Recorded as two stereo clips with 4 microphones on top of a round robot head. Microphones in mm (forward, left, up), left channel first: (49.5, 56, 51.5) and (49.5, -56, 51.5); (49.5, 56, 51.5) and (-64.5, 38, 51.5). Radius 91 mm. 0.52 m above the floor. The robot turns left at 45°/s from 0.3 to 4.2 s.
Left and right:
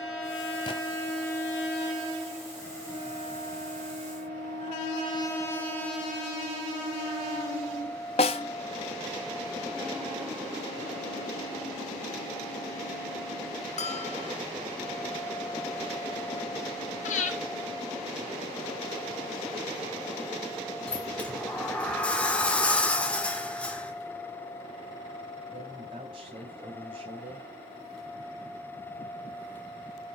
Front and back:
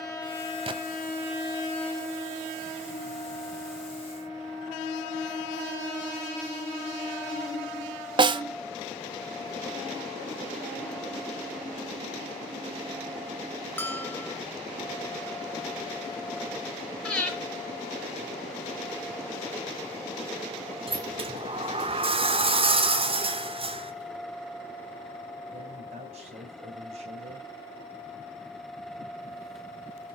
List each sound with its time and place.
0.7 s a gunshot: 145° left, 1.4 m; by 0.8 s 140° left, 1.4 m
2.8 s a flute: 35° right, 4 m; by 7.8 s 100° right, 4 m
8.2 s a snare drum: 140° left, 0.7 m
13.8 s a bell: 80° left, 1.8 m
17.0 s breathing: 90° left, 4 m
20.9 s a sliding door: 170° left, 1.7 m
25.5 s a man speaking: 135° right, 3.5 m